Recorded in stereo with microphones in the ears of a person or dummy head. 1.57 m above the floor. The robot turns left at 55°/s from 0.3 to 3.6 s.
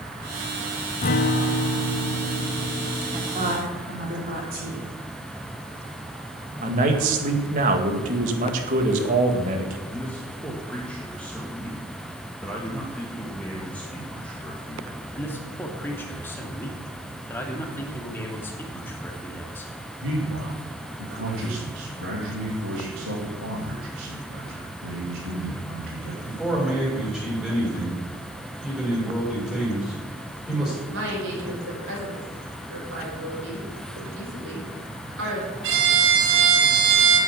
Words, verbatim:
A night's sleep now would do as much good as all the medication. This poor creature is so weak that I do not think he will be able to speak much for a few days. And this poor creature is so weak that I do not think he will be able to speak much for a few days. Meanwhile, consciousness gradually pushed itself upon her to sleep as days moved on together. Before a man can achieve anything, even in worldly things, he must. My engagement with the president, provide worldly, easily, are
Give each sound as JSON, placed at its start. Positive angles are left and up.
{"t": 1.0, "sound": "a guitar", "azimuth_deg": 140, "distance_m": 0.6}
{"t": 3.1, "sound": "a woman speaking", "side_deg": -25, "distance_m": 3.5}
{"t": 6.6, "sound": "a man speaking", "side_deg": -45, "distance_m": 2.0}
{"t": 9.9, "sound": "a man speaking", "side_deg": 5, "distance_m": 2.0}
{"t": 15.1, "sound": "a man speaking", "side_deg": 15, "distance_m": 2.5}
{"t": 20.0, "sound": "a man speaking", "side_deg": -75, "distance_m": 2.5}
{"t": 26.2, "sound": "a man speaking", "side_deg": 0, "distance_m": 6.0}
{"t": 30.9, "sound": "a woman speaking", "side_deg": -75, "distance_m": 5.5}
{"t": 35.6, "sound": "a violin", "side_deg": -70, "distance_m": 2.5}